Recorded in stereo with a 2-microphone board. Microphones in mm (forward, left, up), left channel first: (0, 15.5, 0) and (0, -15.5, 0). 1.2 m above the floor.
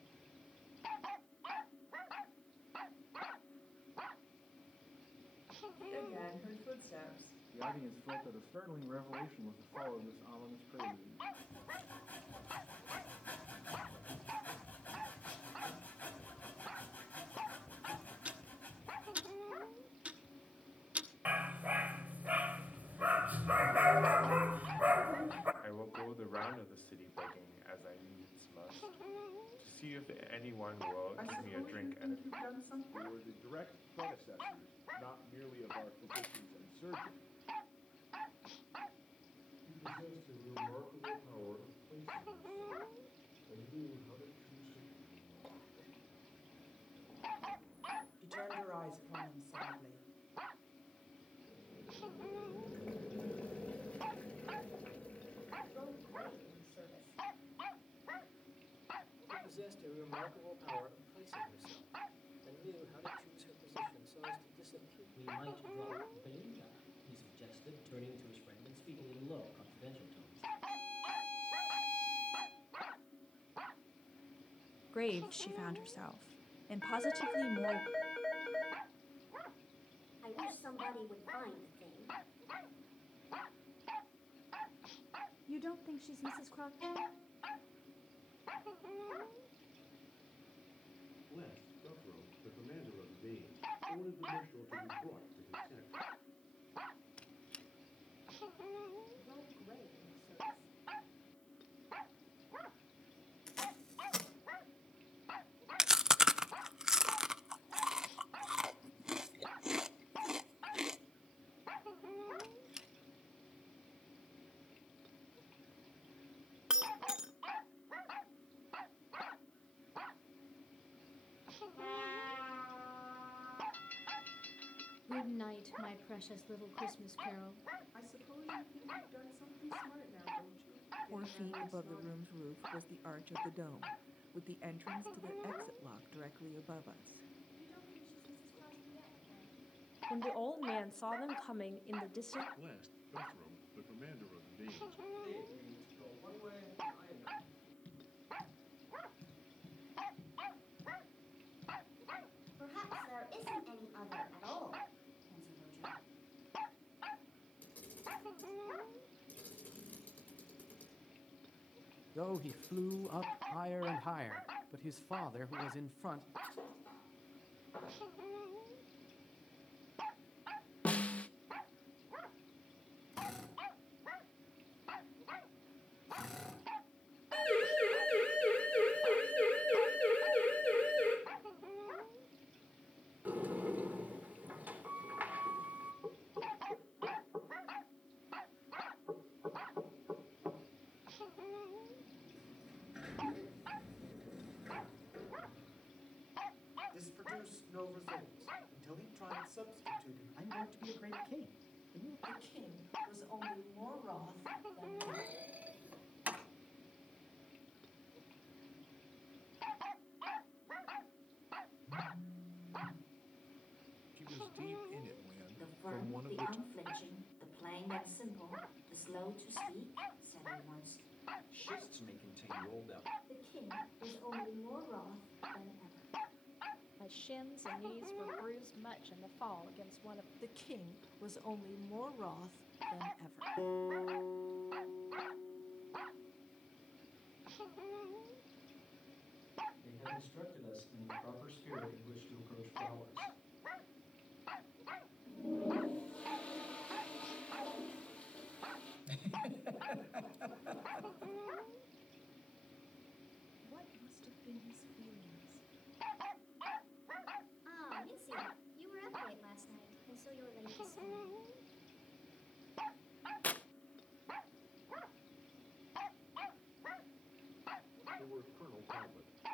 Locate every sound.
5.8 s a woman speaking: 55° left (ahead or behind), 5 m; by 7.4 s 70° left (ahead or behind), 5 m
7.5 s a man speaking: 50° right (ahead or behind), 1.6 m
11.3 s sawing: 75° left (ahead or behind), 5 m
18.2 s ticking: 45° right (ahead or behind), 1.2 m
21.2 s a dog barking: 65° right (ahead or behind), 2 m
25.6 s a man speaking: 50° left (ahead or behind), 2.0 m
31.2 s a woman speaking: 55° left (ahead or behind), 6.5 m
32.9 s a man speaking: 50° left (ahead or behind), 1.2 m
36.1 s a camera shutter: 50° left (ahead or behind), 0.5 m
39.6 s a man speaking: 35° left (ahead or behind), 3.5 m
45.0 s a squeak: centre (ahead or behind), 7 m
48.2 s a woman speaking: 15° right (ahead or behind), 5.5 m
51.5 s boiling: 45° left (ahead or behind), 6.5 m
55.6 s a woman speaking: 40° left (ahead or behind), 5.5 m
59.3 s a man speaking: 10° right (ahead or behind), 3.5 m
65.2 s a man speaking: 25° left (ahead or behind), 3.5 m
70.7 s a violin: 40° left (ahead or behind), 2.5 m
74.9 s a woman speaking: 20° left (ahead or behind), 0.7 m
76.8 s a phone ringing: 15° left (ahead or behind), 1.8 m
80.2 s a woman speaking: 75° left (ahead or behind), 3.5 m
85.5 s a woman speaking: 15° left (ahead or behind), 0.8 m
86.8 s a violin: 30° left (ahead or behind), 1.5 m
91.3 s a man speaking: 75° left (ahead or behind), 2.5 m
97.2 s a squeak: 40° left (ahead or behind), 0.6 m
99.2 s a woman speaking: 10° left (ahead or behind), 3 m
103.5 s tape being pulled: 20° left (ahead or behind), 1.6 m
105.8 s chewing: 20° right (ahead or behind), 0.5 m
112.4 s a squeak: 15° right (ahead or behind), 1.1 m
116.7 s breaking glass: 25° right (ahead or behind), 0.6 m
121.8 s a trumpet: 65° left (ahead or behind), 7.5 m
123.7 s a bell: 65° left (ahead or behind), 0.7 m
125.1 s a woman speaking: 30° left (ahead or behind), 1.8 m
127.9 s a woman speaking: centre (ahead or behind), 4 m
131.1 s a woman speaking: 70° right (ahead or behind), 0.7 m
137.6 s a woman speaking: 45° left (ahead or behind), 6 m
140.1 s a woman speaking: 15° left (ahead or behind), 1.1 m
142.6 s a man speaking: 40° right (ahead or behind), 1.6 m
145.2 s a man speaking: 25° left (ahead or behind), 9.5 m
147.4 s tapping: 55° left (ahead or behind), 7.5 m
152.6 s a woman speaking: 15° left (ahead or behind), 7.5 m
157.6 s a camera shutter: 70° left (ahead or behind), 5.5 m
162.2 s a man speaking: 10° right (ahead or behind), 0.8 m
166.4 s a thud: 60° left (ahead or behind), 10 m
170.8 s a snare drum: 45° left (ahead or behind), 0.7 m
173.1 s a drill: 10° left (ahead or behind), 4 m
177.3 s a siren: 35° left (ahead or behind), 4 m; by 181.1 s 55° left (ahead or behind), 6.5 m
183.2 s a sliding door: 80° right, 3 m
186.0 s knocking: 65° right (ahead or behind), 1.8 m
192.0 s a sliding door: 10° right (ahead or behind), 5.5 m
196.9 s a man speaking: 15° right (ahead or behind), 4 m
200.3 s a man speaking: 25° right (ahead or behind), 3 m
202.3 s a woman speaking: 15° left (ahead or behind), 6 m
205.0 s a clunk: 65° right (ahead or behind), 2.5 m
211.9 s a phone buzzing: 80° left, 4.5 m
214.2 s a man speaking: 80° right, 0.6 m
215.6 s a woman speaking: 70° left (ahead or behind), 4.5 m
221.5 s a man speaking: 55° left (ahead or behind), 3 m
223.3 s a woman speaking: 55° left (ahead or behind), 4 m
227.0 s a woman speaking: 35° left (ahead or behind), 1.1 m
230.4 s a woman speaking: 10° left (ahead or behind), 0.9 m
233.6 s a guitar: 65° left (ahead or behind), 4.5 m
239.8 s a man speaking: 45° left (ahead or behind), 8.5 m
245.3 s a toilet flushing: 40° left (ahead or behind), 6 m
249.1 s a giggle: 45° right (ahead or behind), 5 m
253.6 s a woman speaking: 20° right (ahead or behind), 2.0 m
257.6 s a woman speaking: 5° left (ahead or behind), 4.5 m
263.4 s tearing paper: 60° left (ahead or behind), 0.5 m
268.2 s a man speaking: 90° right, 2.5 m